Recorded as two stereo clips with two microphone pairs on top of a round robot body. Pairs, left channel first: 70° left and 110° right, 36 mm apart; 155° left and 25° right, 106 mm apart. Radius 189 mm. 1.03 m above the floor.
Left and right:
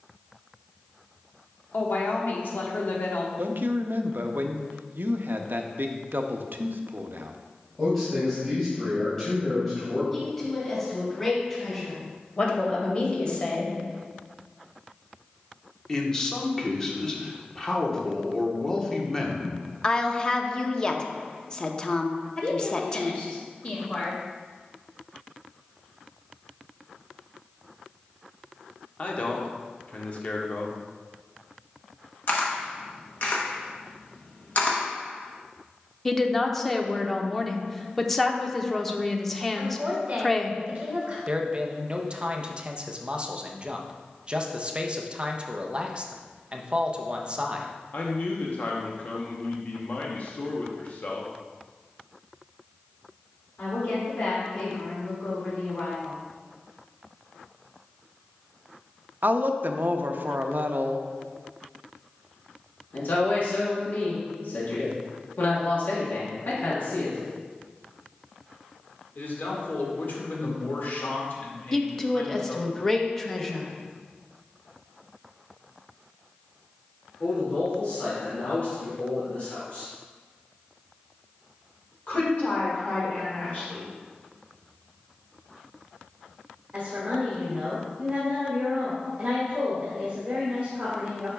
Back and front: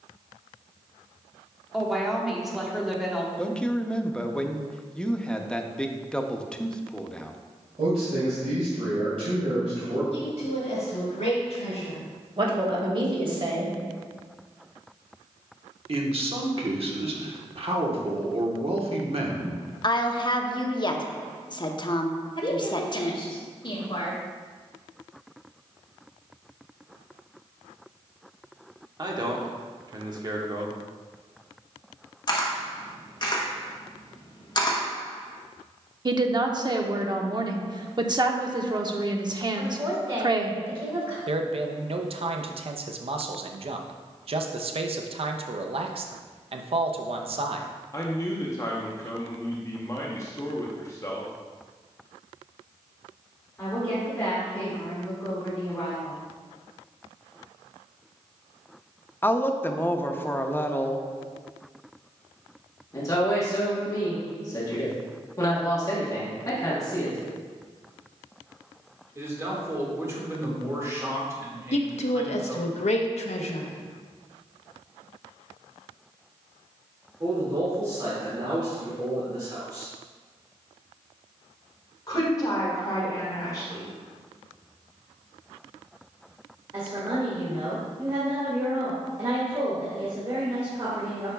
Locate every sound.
1.7 s a woman speaking: 65° left, 1.4 m
3.4 s a man speaking: 120° right, 0.7 m
7.8 s a man speaking: 10° right, 2.5 m
10.1 s a woman speaking: 140° left, 3 m
12.4 s a woman speaking: 10° left, 2 m
15.9 s a man speaking: 5° right, 1.3 m
19.8 s a woman speaking: 125° left, 0.8 m
22.4 s a woman speaking: 120° left, 1.9 m
29.0 s a man speaking: 25° left, 1.3 m
32.3 s a camera shutter: 105° left, 1.0 m
36.0 s a woman speaking: 10° right, 0.9 m
39.6 s a woman speaking: 55° right, 2.5 m
41.3 s a man speaking: 50° right, 0.6 m
47.9 s a man speaking: 95° left, 0.9 m
53.6 s a woman speaking: 85° left, 2 m
59.2 s a woman speaking: 130° right, 0.7 m
62.9 s a woman speaking: 100° left, 1.3 m
69.2 s a man speaking: 40° left, 1.9 m
71.7 s a woman speaking: 145° left, 0.7 m
77.2 s a man speaking: 25° left, 2 m
82.1 s a woman speaking: 100° left, 2.5 m
86.7 s a woman speaking: 65° right, 2.0 m